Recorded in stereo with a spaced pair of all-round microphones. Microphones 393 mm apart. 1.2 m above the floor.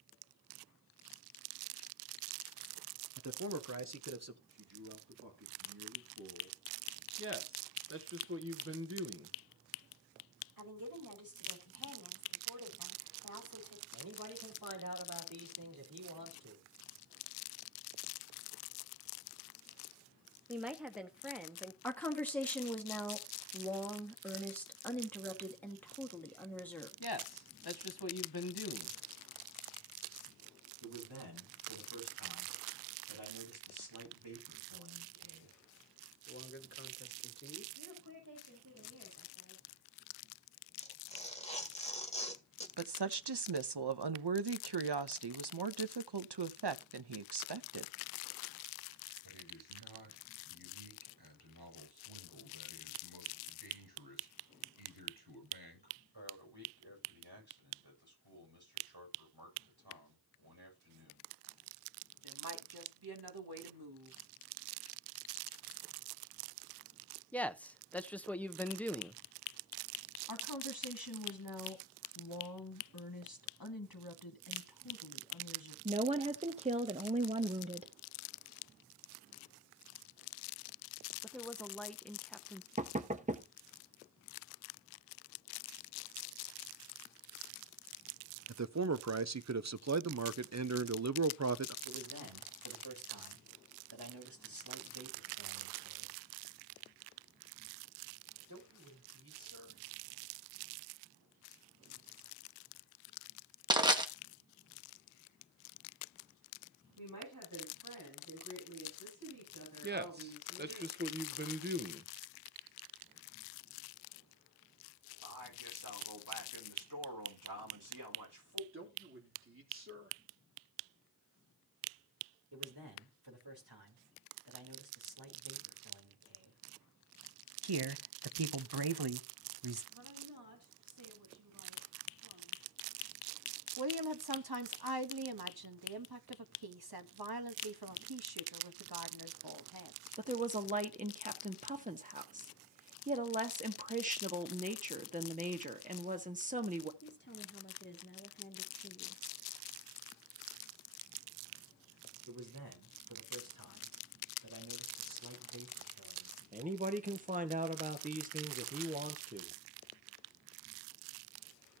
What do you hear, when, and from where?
3.2 s a man speaking: 50° right (ahead or behind), 0.8 m; by 4.4 s 40° right (ahead or behind), 1.3 m
4.5 s a man speaking: 70° right (ahead or behind), 2 m
7.2 s a man speaking: 35° right (ahead or behind), 1.1 m
10.6 s a woman speaking: 60° right (ahead or behind), 6 m
13.9 s a man speaking: 60° right (ahead or behind), 4 m
20.5 s a woman speaking: 5° right (ahead or behind), 1.3 m
21.8 s a woman speaking: 5° left (ahead or behind), 1.8 m
27.0 s a man speaking: 70° left (ahead or behind), 1.2 m
30.8 s a man speaking: 75° right (ahead or behind), 6.5 m
36.3 s a man speaking: 25° left (ahead or behind), 1.7 m
37.8 s a woman speaking: 65° right (ahead or behind), 5 m
40.8 s tearing paper: 15° left (ahead or behind), 1.3 m
42.8 s a woman speaking: 80° right, 0.7 m
49.2 s a man speaking: 75° right (ahead or behind), 6.5 m
56.1 s a man speaking: 85° right, 7 m
62.2 s a woman speaking: 70° right (ahead or behind), 2.5 m
67.3 s a man speaking: 5° left (ahead or behind), 0.8 m
70.3 s a woman speaking: 55° left (ahead or behind), 1.4 m
75.8 s a woman speaking: 15° right (ahead or behind), 0.6 m
81.2 s a woman speaking: centre (ahead or behind), 0.6 m
82.8 s knocking: 20° right (ahead or behind), 0.8 m
88.5 s a man speaking: 45° right (ahead or behind), 0.6 m
91.8 s a man speaking: 85° right, 4.5 m
98.5 s a man speaking: 60° right (ahead or behind), 6 m
103.7 s crushing: 10° right (ahead or behind), 1.3 m
107.0 s a woman speaking: 60° right (ahead or behind), 8 m
109.8 s a man speaking: 25° right (ahead or behind), 1.0 m
115.2 s a man speaking: 80° right, 6 m
118.7 s a man speaking: 30° right (ahead or behind), 3.5 m
122.5 s a man speaking: 65° right (ahead or behind), 3.5 m
127.6 s a man speaking: 70° right (ahead or behind), 0.7 m
129.9 s a woman speaking: 85° right, 4 m
133.8 s a woman speaking: 70° right (ahead or behind), 1.1 m
140.2 s a woman speaking: 20° right (ahead or behind), 1.3 m
147.0 s a woman speaking: 25° left (ahead or behind), 1.5 m
152.3 s a man speaking: 55° right (ahead or behind), 4.5 m
156.5 s a man speaking: 20° right (ahead or behind), 1.0 m